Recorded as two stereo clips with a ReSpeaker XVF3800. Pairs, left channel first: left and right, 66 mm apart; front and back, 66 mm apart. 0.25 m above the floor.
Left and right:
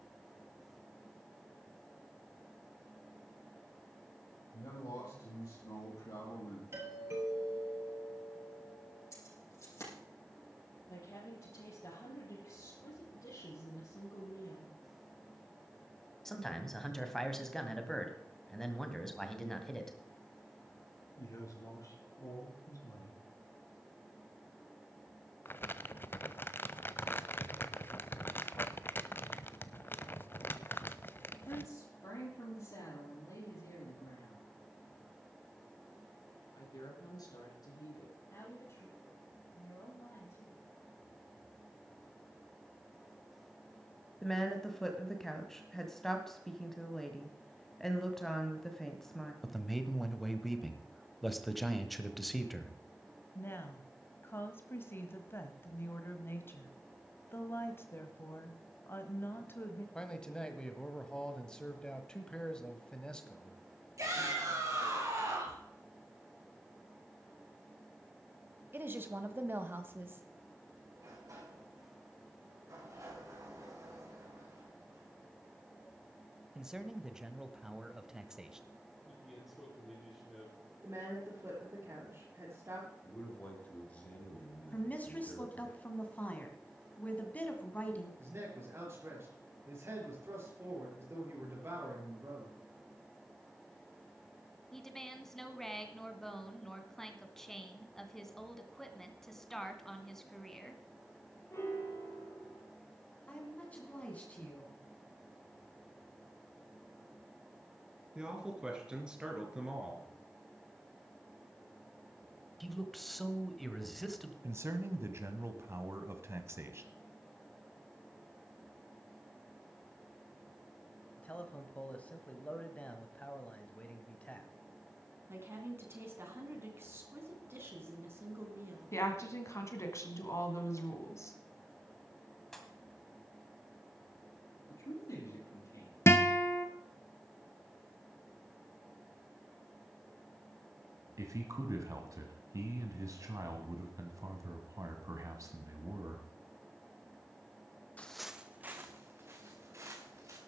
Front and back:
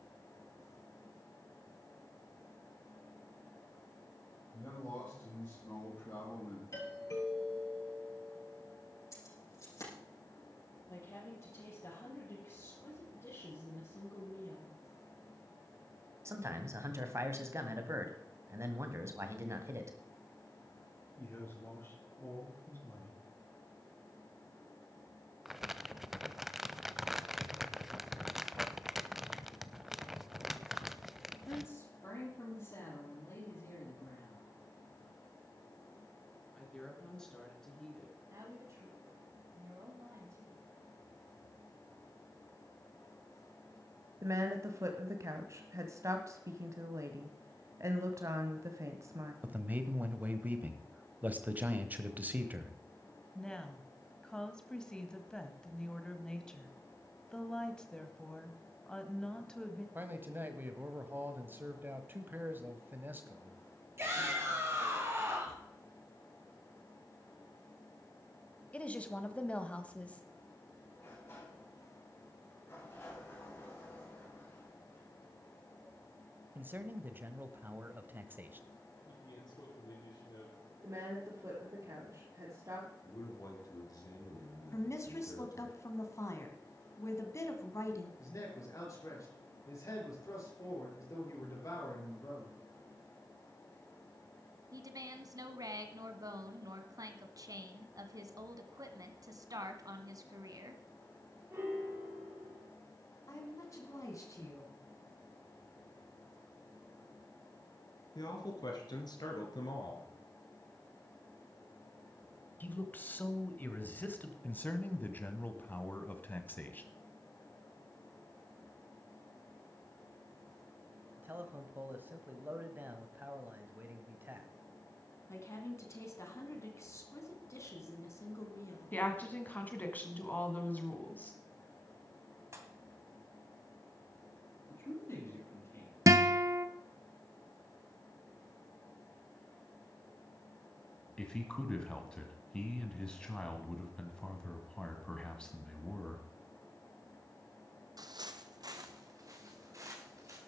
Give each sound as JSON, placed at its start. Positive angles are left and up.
{"t": 4.5, "sound": "a man speaking", "azimuth_deg": 65, "distance_m": 6.5}
{"t": 6.7, "sound": "a doorbell", "azimuth_deg": -40, "distance_m": 7.0}
{"t": 9.1, "sound": "keys jangling", "azimuth_deg": 45, "distance_m": 7.0}
{"t": 10.9, "sound": "a woman speaking", "azimuth_deg": 45, "distance_m": 6.5}
{"t": 16.2, "sound": "a man speaking", "azimuth_deg": 170, "distance_m": 1.8}
{"t": 21.2, "sound": "a man speaking", "azimuth_deg": 55, "distance_m": 4.0}
{"t": 25.4, "sound": "crumpling", "azimuth_deg": 100, "distance_m": 0.5}
{"t": 31.3, "sound": "a woman speaking", "azimuth_deg": 50, "distance_m": 7.5}
{"t": 36.5, "sound": "a woman speaking", "azimuth_deg": 80, "distance_m": 4.0}
{"t": 38.3, "sound": "a woman speaking", "azimuth_deg": 130, "distance_m": 7.5}
{"t": 44.2, "sound": "a woman speaking", "azimuth_deg": 170, "distance_m": 1.3}
{"t": 49.4, "sound": "a man speaking", "azimuth_deg": 175, "distance_m": 1.1}
{"t": 53.4, "sound": "a woman speaking", "azimuth_deg": 75, "distance_m": 1.5}
{"t": 60.0, "sound": "a man speaking", "azimuth_deg": 155, "distance_m": 1.4}
{"t": 64.0, "sound": "a shout", "azimuth_deg": -125, "distance_m": 5.0}
{"t": 68.7, "sound": "a woman speaking", "azimuth_deg": -60, "distance_m": 1.4}
{"t": 70.9, "sound": "a sliding door", "azimuth_deg": -55, "distance_m": 6.0}
{"t": 76.5, "sound": "a man speaking", "azimuth_deg": -165, "distance_m": 1.0}
{"t": 79.1, "sound": "a man speaking", "azimuth_deg": 0, "distance_m": 5.0}
{"t": 80.8, "sound": "a woman speaking", "azimuth_deg": -140, "distance_m": 7.0}
{"t": 83.0, "sound": "a man speaking", "azimuth_deg": 25, "distance_m": 4.5}
{"t": 84.7, "sound": "a woman speaking", "azimuth_deg": 30, "distance_m": 2.0}
{"t": 88.2, "sound": "a man speaking", "azimuth_deg": -40, "distance_m": 5.5}
{"t": 94.7, "sound": "a woman speaking", "azimuth_deg": 175, "distance_m": 1.8}
{"t": 101.5, "sound": "a piano", "azimuth_deg": 135, "distance_m": 8.0}
{"t": 103.3, "sound": "a woman speaking", "azimuth_deg": 25, "distance_m": 2.5}
{"t": 108.2, "sound": "a man speaking", "azimuth_deg": -10, "distance_m": 3.0}
{"t": 112.6, "sound": "a man speaking", "azimuth_deg": 5, "distance_m": 1.4}
{"t": 114.4, "sound": "a man speaking", "azimuth_deg": -55, "distance_m": 1.5}
{"t": 121.2, "sound": "a man speaking", "azimuth_deg": 145, "distance_m": 1.4}
{"t": 125.3, "sound": "a woman speaking", "azimuth_deg": -40, "distance_m": 2.5}
{"t": 128.9, "sound": "a woman speaking", "azimuth_deg": 60, "distance_m": 2.0}
{"t": 132.5, "sound": "a pop", "azimuth_deg": 170, "distance_m": 2.0}
{"t": 134.7, "sound": "a man speaking", "azimuth_deg": 50, "distance_m": 8.0}
{"t": 136.1, "sound": "a guitar", "azimuth_deg": 140, "distance_m": 1.0}
{"t": 141.2, "sound": "a man speaking", "azimuth_deg": -75, "distance_m": 1.6}
{"t": 148.0, "sound": "footsteps", "azimuth_deg": 160, "distance_m": 0.7}